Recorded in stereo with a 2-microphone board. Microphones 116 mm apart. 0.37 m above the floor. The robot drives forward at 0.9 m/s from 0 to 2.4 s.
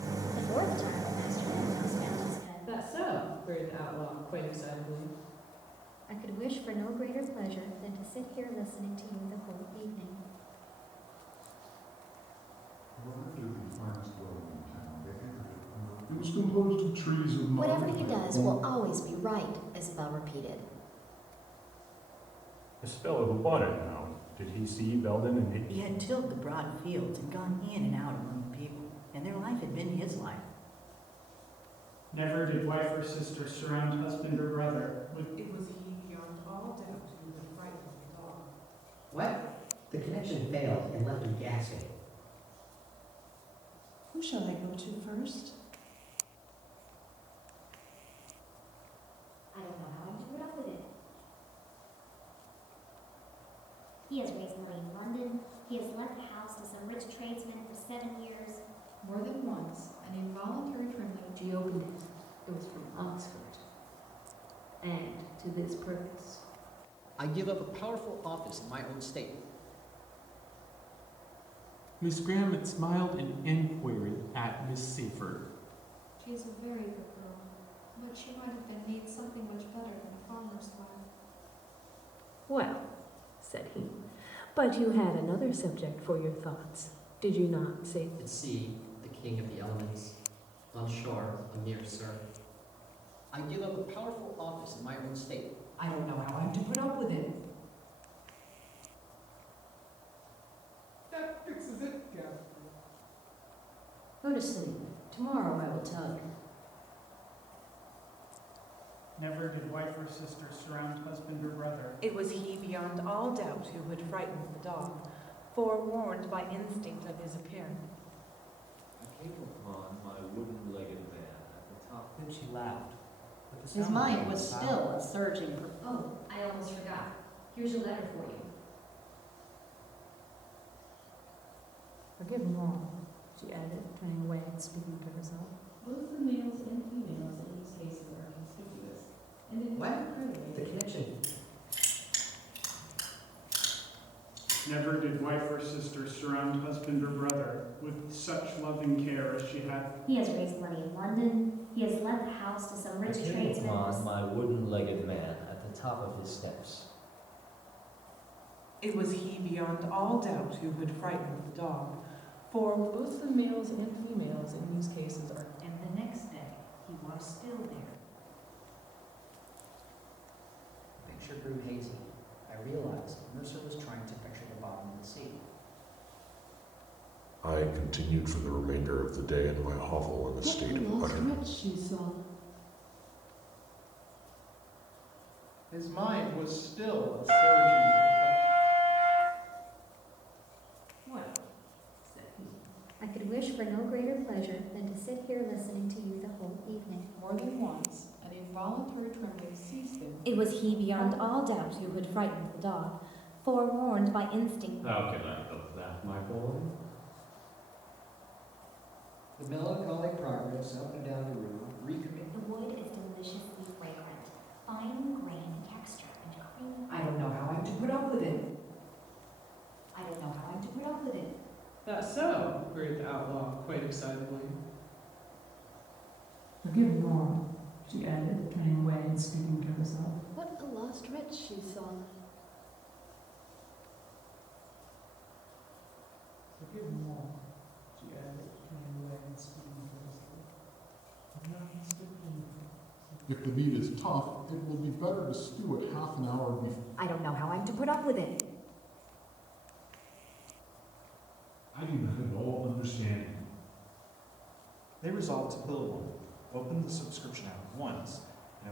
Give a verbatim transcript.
The fourth time, the master almost found his head. That's so, queried the outlaw, quite excitedly. I could wish for no greater pleasure than to sit here listening to you the whole evening. It was composed of trees of whatever he does will always be right, Isabel repeated. This fellow who bought it now, did he see Belden and Hickey? He had tilled the broad fields and gone in and out among the people, and their life had been his life. Never did wife or sister surround husband or brother with... It was he beyond all doubt who would frighten his dog. What? The connection failed and left him gasping. Who shall I go to first? I don't know how I put up with it. He has raised money in London. He has lent the house to some rich tradesmen for seven years. More than once, an involuntary trembling. She opened it. It was from Oxford. And to this purpose. I give up a powerful office in my own state. Miss Graham smiled in inquiry at Miss Seaford. She is a very good girl, but she might have been made something much better than a farmer's wife. Well, said he, but you had another subject for your thoughts, did you not, say? At sea, the king of the elements, on shore, a mere serf. I give up a powerful office in my own state. I don't know how I'm to put up with it. That fixes it, Gaspar. Go to sleep. Tomorrow I will tell you. Never did wife or sister surround husband or brother. It was he beyond all doubt who had frightened the dog, forewarned by instinct of his appearance. I came upon my wooden-legged man at the top. Then she laughed. His mind was still a surging. Oh, I almost forgot. Here's a letter for you. Forgive them all, she added, turning away and speaking to herself. Both the males and females in these cases are conspicuous. And in what? The connection. Never did wife or sister surround husband or brother with such loving care as she had. He has raised money in London. He has lent the house to some rich tradesmen. I came upon my wooden-legged man at the top of his steps. It was he beyond all doubt who had frightened the dog, for both the males and females in these cases are. And the next day, he was still there. The picture grew hazy. I realized Mercer was trying to picture the bottom of the sea. I continued for the remainder of the day in my hovel in a state of utter. She saw. His mind was still a surging. Well, said he, I could wish for no greater pleasure than to sit here listening to you the whole evening. More than once, an involuntary trembling seized him. It was he beyond all doubt who had frightened the dog, forewarned by instinct. How can I help that, my boy? The melancholy progress up and down the room recommit. The wood is deliciously fragrant, fine grain texture and cream. I don't know how I'm to put up with it. I don't know how I'm to put up with it. That's so, queried the outlaw, quite excitedly. Forgive them all, she added, turning away and speaking to herself. What a lost wretch she saw. Forgive them all, she added, turning away and speaking to herself. If the meat is tough, it will be better to stew it half an hour before. I don't know how I'm to put up with it. I do not at all understand him. They resolved to build one, opened the subscription out once,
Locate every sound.
0.4 s a woman speaking: 45° left (ahead or behind), 1.2 m; by 2.6 s 20° left (ahead or behind), 2.5 m
2.7 s a woman speaking: 20° left (ahead or behind), 1.3 m
6.1 s a woman speaking: 10° left (ahead or behind), 1.4 m
13.0 s a man speaking: 20° left (ahead or behind), 4 m
16.1 s a man speaking: 45° left (ahead or behind), 4 m
17.6 s a woman speaking: 20° right (ahead or behind), 1.3 m
22.8 s a man speaking: 25° right (ahead or behind), 1.4 m
25.7 s a man speaking: 15° right (ahead or behind), 1.3 m
32.1 s a man speaking: 40° left (ahead or behind), 3.5 m
35.4 s a woman speaking: 35° right (ahead or behind), 3.5 m
39.1 s a man speaking: 5° left (ahead or behind), 4.5 m
44.1 s a woman speaking: 50° right (ahead or behind), 1.9 m
49.5 s a woman speaking: 25° left (ahead or behind), 4.5 m
54.1 s a woman speaking: 50° left (ahead or behind), 2.5 m
59.0 s a woman speaking: 5° left (ahead or behind), 4 m
61.4 s a woman speaking: 35° right (ahead or behind), 1.2 m
67.2 s a man speaking: 5° left (ahead or behind), 1.0 m
72.0 s a man speaking: 10° left (ahead or behind), 0.9 m
76.2 s a woman speaking: 35° left (ahead or behind), 2.5 m
82.5 s a woman speaking: 20° left (ahead or behind), 0.8 m
88.2 s a man speaking: centre (ahead or behind), 4.5 m
93.3 s a man speaking: 10° left (ahead or behind), 2 m
95.8 s a woman speaking: 55° right (ahead or behind), 2.5 m
101.1 s a woman speaking: 15° right (ahead or behind), 2 m
104.2 s a woman speaking: 30° right (ahead or behind), 1.2 m
109.2 s a man speaking: 30° left (ahead or behind), 1.7 m
112.0 s a woman speaking: 10° right (ahead or behind), 1.2 m
119.0 s a man speaking: 20° right (ahead or behind), 3 m
122.2 s a man speaking: 20° left (ahead or behind), 1.9 m
123.7 s a woman speaking: 65° right (ahead or behind), 2.5 m
125.8 s a woman speaking: centre (ahead or behind), 5 m
132.2 s a woman speaking: 35° right (ahead or behind), 1.0 m
135.8 s a woman speaking: 30° left (ahead or behind), 4 m
139.8 s a man speaking: 25° left (ahead or behind), 4.5 m
141.2 s crushing: 30° right (ahead or behind), 3 m
144.7 s a man speaking: 5° left (ahead or behind), 3.5 m
150.1 s a woman speaking: 25° right (ahead or behind), 3.5 m
153.1 s a man speaking: 35° left (ahead or behind), 1.9 m
158.8 s a woman speaking: 10° left (ahead or behind), 2 m
162.9 s a woman speaking: 35° right (ahead or behind), 1.3 m
165.6 s a woman speaking: 5° right (ahead or behind), 3.5 m
171.0 s a man speaking: 25° right (ahead or behind), 1.4 m
177.4 s a man speaking: 35° right (ahead or behind), 0.9 m
180.4 s a woman speaking: 40° right (ahead or behind), 3 m
185.7 s a woman speaking: 20° right (ahead or behind), 2.5 m
187.3 s a trumpet: 70° right (ahead or behind), 1.2 m
191.1 s a woman speaking: 30° right (ahead or behind), 2.5 m
193.0 s a woman speaking: 20° right (ahead or behind), 1.2 m
197.2 s a woman speaking: 60° right (ahead or behind), 1.6 m
200.2 s a woman speaking: 50° right (ahead or behind), 1.4 m
204.8 s a man speaking: 15° right (ahead or behind), 3 m
209.4 s a man speaking: 10° right (ahead or behind), 2.5 m
212.3 s a woman speaking: 50° right (ahead or behind), 3 m
216.9 s a woman speaking: 20° left (ahead or behind), 5 m
219.9 s a woman speaking: 35° left (ahead or behind), 3.5 m
221.9 s a woman speaking: 5° right (ahead or behind), 2.0 m
226.6 s a woman speaking: 25° right (ahead or behind), 3 m
230.4 s a woman speaking: 10° right (ahead or behind), 1.0 m
236.6 s a woman speaking: 35° left (ahead or behind), 5 m
243.3 s a man speaking: 45° left (ahead or behind), 2 m
247.0 s a woman speaking: 20° left (ahead or behind), 0.8 m
251.7 s a man speaking: 50° left (ahead or behind), 3 m
255.0 s a man speaking: 25° right (ahead or behind), 1.7 m